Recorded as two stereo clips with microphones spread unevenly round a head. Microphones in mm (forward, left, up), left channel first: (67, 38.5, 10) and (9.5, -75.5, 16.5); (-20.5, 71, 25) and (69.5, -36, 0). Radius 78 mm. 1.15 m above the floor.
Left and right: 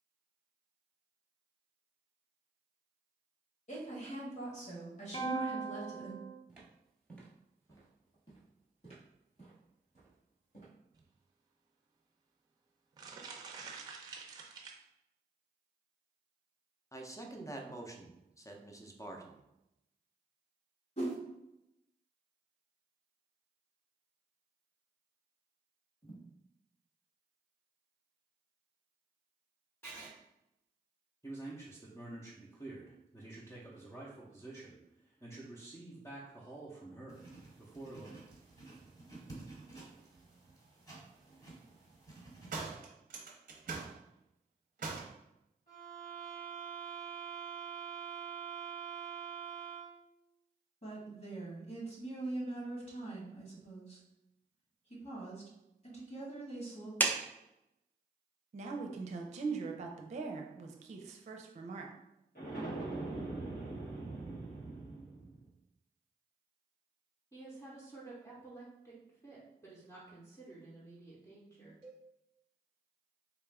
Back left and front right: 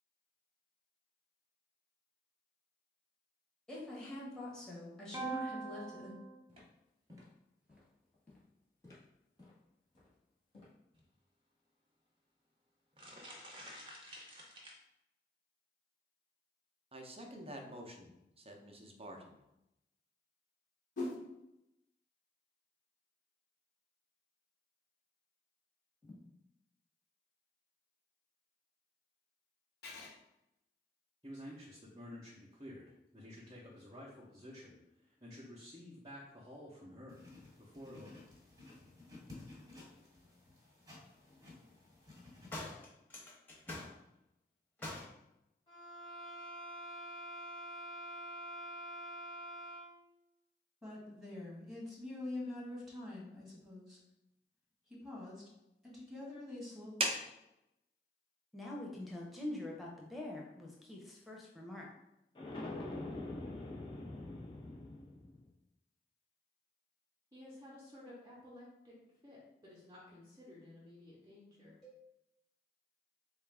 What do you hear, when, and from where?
3.7 s a woman speaking: 40° left, 1.4 m
5.1 s a guitar: 20° left, 0.7 m
6.5 s footsteps: 50° right, 1.2 m; by 10.7 s 95° left, 2.5 m
10.9 s crumpling: 100° right, 0.5 m
16.9 s a man speaking: straight ahead, 0.6 m
21.0 s a whoosh: 105° left, 1.4 m
26.0 s a thud: 70° left, 1.1 m
29.8 s writing: 140° left, 0.9 m
31.2 s a man speaking: straight ahead, 0.6 m
37.1 s writing: 15° left, 1.3 m
42.5 s a door slam: 155° right, 0.7 m
45.7 s a violin: 70° left, 2.0 m
50.8 s a woman speaking: 35° left, 1.4 m
57.0 s a clap: 10° right, 0.6 m
58.5 s a woman speaking: 130° right, 0.6 m
62.4 s an explosion: 90° left, 1.0 m
67.3 s a woman speaking: 5° left, 0.8 m
71.8 s a cowbell: 150° right, 0.9 m